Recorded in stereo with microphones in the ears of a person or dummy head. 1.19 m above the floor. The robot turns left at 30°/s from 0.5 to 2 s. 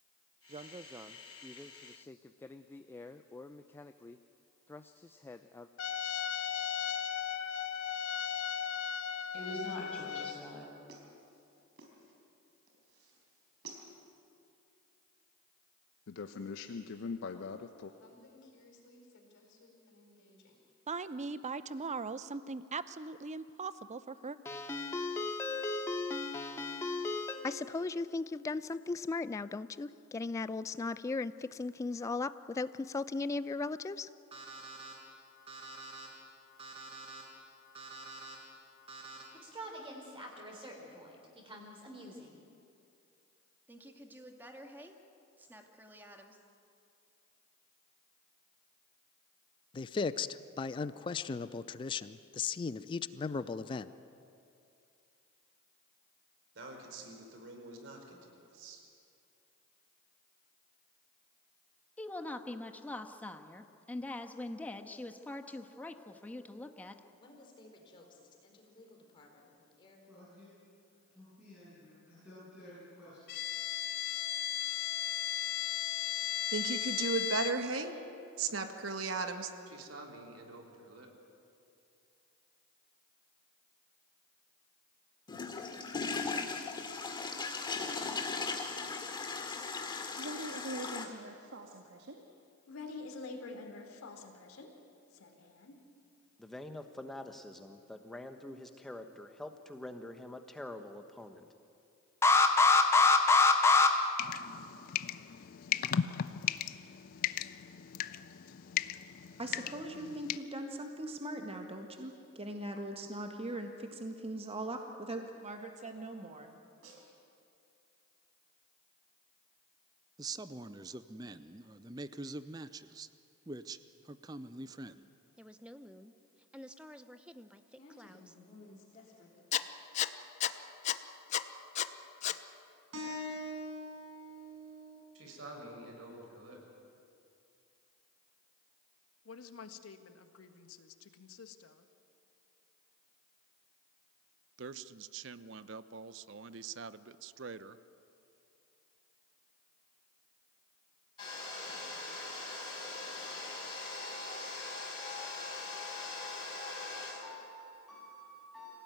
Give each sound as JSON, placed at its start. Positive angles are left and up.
{"t": 0.5, "sound": "a man speaking", "azimuth_deg": -145, "distance_m": 0.5}
{"t": 5.8, "sound": "a trumpet", "side_deg": 80, "distance_m": 1.2}
{"t": 9.3, "sound": "a woman speaking", "side_deg": 10, "distance_m": 7.5}
{"t": 10.9, "sound": "a squeak", "side_deg": -60, "distance_m": 5.0}
{"t": 16.1, "sound": "a man speaking", "side_deg": 60, "distance_m": 1.0}
{"t": 18.0, "sound": "a woman speaking", "side_deg": 70, "distance_m": 4.5}
{"t": 20.9, "sound": "a woman speaking", "side_deg": -40, "distance_m": 0.7}
{"t": 24.4, "sound": "a ringtone", "side_deg": 15, "distance_m": 1.5}
{"t": 27.4, "sound": "a woman speaking", "side_deg": 20, "distance_m": 0.6}
{"t": 34.3, "sound": "an alarm clock", "side_deg": -35, "distance_m": 5.0}
{"t": 39.3, "sound": "a woman speaking", "side_deg": -25, "distance_m": 3.5}
{"t": 43.7, "sound": "a woman speaking", "side_deg": -10, "distance_m": 2.0}
{"t": 49.7, "sound": "a man speaking", "side_deg": 25, "distance_m": 0.5}
{"t": 56.5, "sound": "a man speaking", "side_deg": -70, "distance_m": 5.0}
{"t": 62.0, "sound": "a woman speaking", "side_deg": 10, "distance_m": 1.3}
{"t": 67.2, "sound": "a woman speaking", "side_deg": 30, "distance_m": 4.5}
{"t": 70.1, "sound": "a man speaking", "side_deg": -5, "distance_m": 10.0}
{"t": 73.3, "sound": "a violin", "side_deg": 55, "distance_m": 1.8}
{"t": 76.5, "sound": "a woman speaking", "side_deg": -75, "distance_m": 1.7}
{"t": 79.7, "sound": "a man speaking", "side_deg": -80, "distance_m": 3.5}
{"t": 85.3, "sound": "a toilet flushing", "side_deg": 25, "distance_m": 1.7}
{"t": 90.2, "sound": "a woman speaking", "side_deg": -85, "distance_m": 1.7}
{"t": 92.7, "sound": "a woman speaking", "side_deg": 90, "distance_m": 3.0}
{"t": 96.4, "sound": "a man speaking", "side_deg": 0, "distance_m": 1.2}
{"t": 102.2, "sound": "an alarm", "side_deg": 15, "distance_m": 1.2}
{"t": 104.2, "sound": "dripping", "side_deg": 50, "distance_m": 0.8}
{"t": 109.4, "sound": "a woman speaking", "side_deg": -30, "distance_m": 1.7}
{"t": 115.4, "sound": "a woman speaking", "side_deg": -40, "distance_m": 2.0}
{"t": 116.8, "sound": "a snare drum", "side_deg": -85, "distance_m": 7.0}
{"t": 120.2, "sound": "a man speaking", "side_deg": -20, "distance_m": 0.6}
{"t": 125.4, "sound": "a woman speaking", "side_deg": -5, "distance_m": 0.9}
{"t": 127.8, "sound": "a woman speaking", "side_deg": 40, "distance_m": 3.5}
{"t": 129.5, "sound": "writing", "side_deg": 40, "distance_m": 0.9}
{"t": 132.9, "sound": "a guitar", "side_deg": -80, "distance_m": 7.5}
{"t": 135.2, "sound": "a man speaking", "side_deg": -85, "distance_m": 6.0}
{"t": 139.2, "sound": "a woman speaking", "side_deg": 75, "distance_m": 1.7}
{"t": 144.6, "sound": "a man speaking", "side_deg": -65, "distance_m": 0.8}
{"t": 151.2, "sound": "a hair dryer", "side_deg": 25, "distance_m": 9.5}
{"t": 157.2, "sound": "a piano", "side_deg": 0, "distance_m": 9.0}